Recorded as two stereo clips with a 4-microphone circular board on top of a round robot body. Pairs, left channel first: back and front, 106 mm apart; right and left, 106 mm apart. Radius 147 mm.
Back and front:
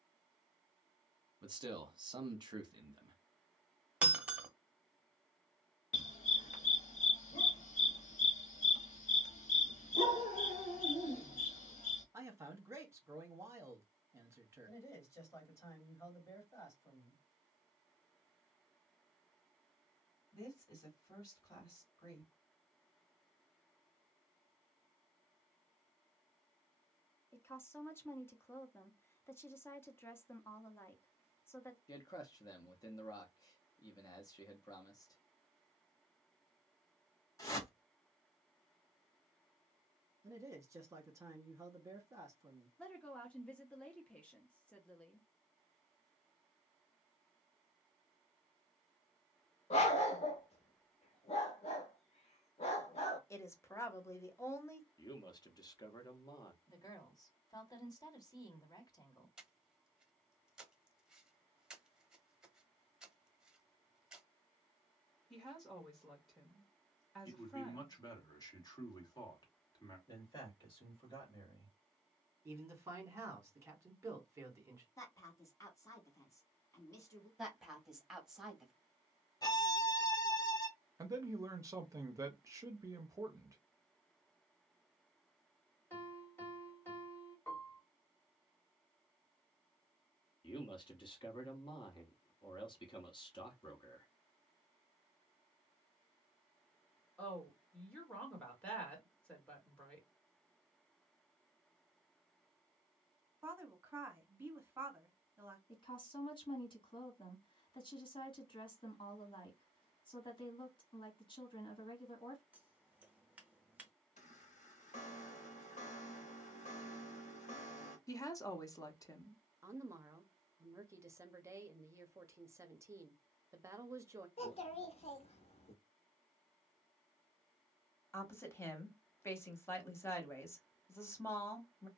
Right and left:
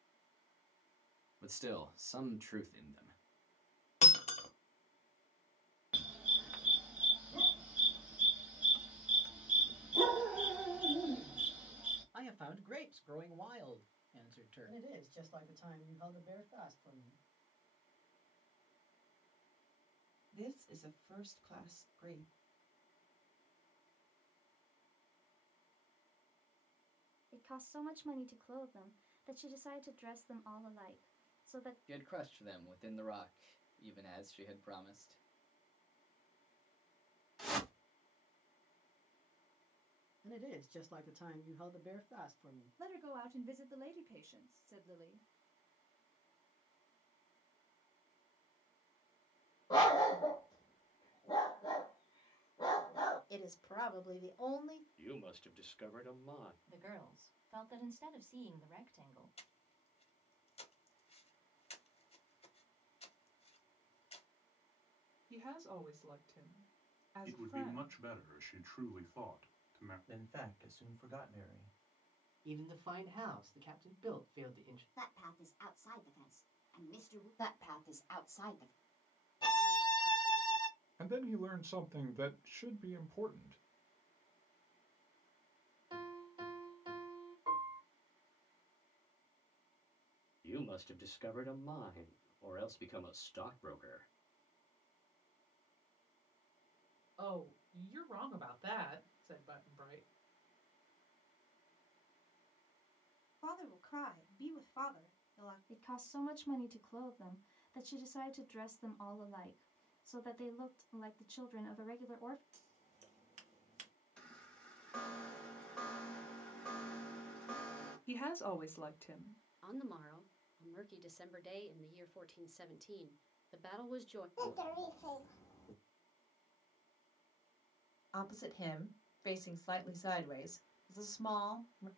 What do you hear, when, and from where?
1.4 s a man speaking: 35° left, 0.9 m
4.0 s breaking glass: 75° right, 0.7 m
5.9 s a dog barking: 170° left, 0.6 m
12.1 s a man speaking: 30° left, 1.1 m
14.7 s a man speaking: 120° left, 2 m
20.3 s a woman speaking: 120° left, 1.8 m
27.3 s a woman speaking: 145° left, 0.8 m
31.9 s a man speaking: 175° left, 0.7 m
37.4 s a whoosh: straight behind, 1.4 m
40.2 s a man speaking: 25° left, 1.2 m
42.8 s a woman speaking: 110° left, 0.8 m
49.7 s a dog barking: 145° right, 0.6 m
53.3 s a woman speaking: 125° right, 0.9 m
55.0 s a man speaking: 165° right, 0.8 m
56.7 s a woman speaking: 150° left, 1.6 m
59.4 s breathing: 80° right, 0.8 m
65.3 s a woman speaking: 95° left, 1.3 m
67.2 s a man speaking: 145° left, 1.5 m
70.1 s a man speaking: 140° left, 1.7 m
72.5 s a man speaking: 60° left, 1.4 m
75.0 s a woman speaking: 135° right, 1.4 m
77.4 s a woman speaking: 80° right, 1.3 m
79.4 s a violin: 130° right, 0.9 m
81.0 s a man speaking: 40° left, 0.8 m
85.9 s a piano: 115° left, 1.9 m
87.5 s a piano: 115° left, 1.6 m
90.4 s a man speaking: 145° right, 1.2 m
97.2 s a woman speaking: 105° left, 1.7 m
103.4 s a woman speaking: 60° right, 1.1 m
105.7 s a woman speaking: 165° right, 1.8 m
112.5 s scissors: 80° left, 0.8 m
114.2 s a chime: 170° right, 0.7 m
118.1 s a woman speaking: 150° right, 0.8 m
119.6 s a woman speaking: straight ahead, 0.8 m
124.4 s a child speaking: 155° right, 0.7 m
128.1 s a woman speaking: 125° right, 1.1 m